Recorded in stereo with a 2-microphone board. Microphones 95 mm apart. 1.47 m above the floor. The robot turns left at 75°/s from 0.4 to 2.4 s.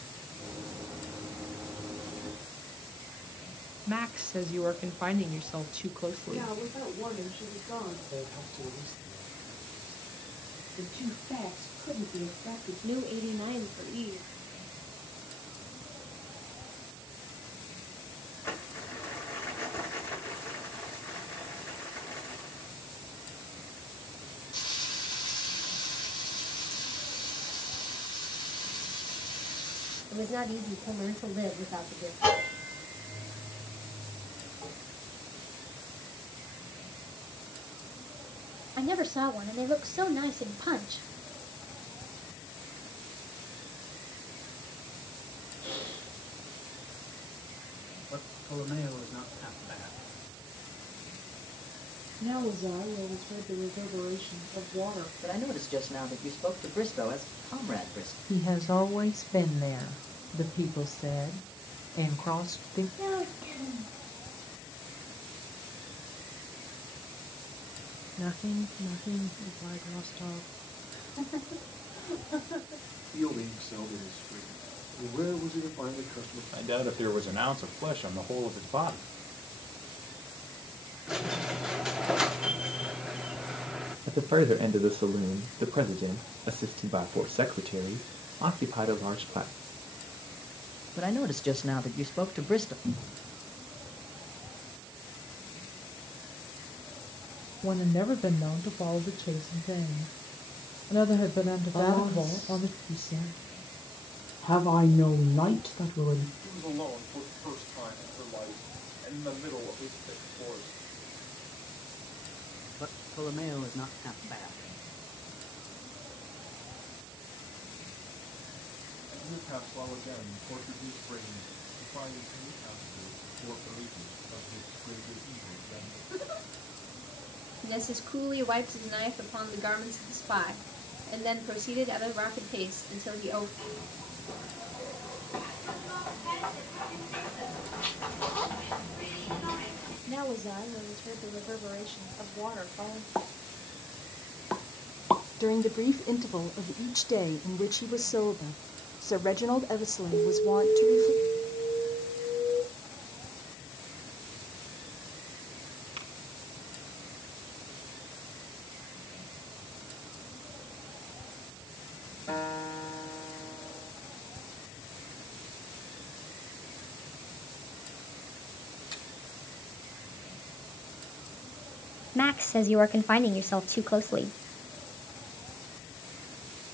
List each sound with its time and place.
3.9 s a woman speaking: 10° right (ahead or behind), 1.0 m
6.3 s a woman speaking: 20° left (ahead or behind), 5 m
8.1 s a man speaking: 20° right (ahead or behind), 3 m
10.8 s a woman speaking: 30° left (ahead or behind), 3.5 m
12.8 s a woman speaking: 85° right, 1.9 m
18.4 s crumpling: 25° left (ahead or behind), 7 m
24.5 s frying: 50° left (ahead or behind), 5 m
30.1 s a woman speaking: 25° right (ahead or behind), 2 m
32.2 s a bell: 25° left (ahead or behind), 6 m
38.8 s a woman speaking: 45° right (ahead or behind), 1.1 m
45.6 s breathing: 20° left (ahead or behind), 3 m
48.1 s a man speaking: 20° left (ahead or behind), 5.5 m
52.2 s a woman speaking: 70° right (ahead or behind), 1.9 m
55.2 s a man speaking: 10° left (ahead or behind), 3 m
58.3 s a woman speaking: 35° left (ahead or behind), 1.0 m
63.0 s a child speaking: 20° right (ahead or behind), 1.8 m
68.2 s a woman speaking: 10° left (ahead or behind), 0.7 m
70.9 s laughter: 40° left (ahead or behind), 3.5 m
73.1 s a man speaking: 15° left (ahead or behind), 3.5 m
76.5 s a man speaking: 65° right (ahead or behind), 1.5 m
81.1 s a squeak: 5° right (ahead or behind), 0.7 m
84.1 s a man speaking: 70° right (ahead or behind), 1.0 m
91.0 s a man speaking: 5° left (ahead or behind), 0.8 m
92.8 s a cupboard door: 10° right (ahead or behind), 2 m
97.6 s a woman speaking: 45° left (ahead or behind), 0.7 m
101.7 s a woman speaking: 65° left (ahead or behind), 1.2 m
106.4 s a man speaking: 40° left (ahead or behind), 6.5 m
112.8 s a man speaking: 25° left (ahead or behind), 0.9 m
119.1 s a man speaking: 50° left (ahead or behind), 7 m
126.1 s a giggle: 35° left (ahead or behind), 6 m
127.6 s a woman speaking: 60° right (ahead or behind), 1.7 m
133.6 s a zipper: 20° left (ahead or behind), 1.9 m
140.1 s a woman speaking: 5° left (ahead or behind), 3 m
143.2 s a pop: 10° left (ahead or behind), 1.0 m
145.4 s a woman speaking: 40° left (ahead or behind), 0.6 m
150.1 s an alarm: 20° left (ahead or behind), 5 m
156.0 s tapping: 75° right (ahead or behind), 3 m
162.3 s a guitar: 30° left (ahead or behind), 6.5 m
168.9 s a finger snap: 50° left (ahead or behind), 6 m
172.2 s a woman speaking: 20° left (ahead or behind), 0.6 m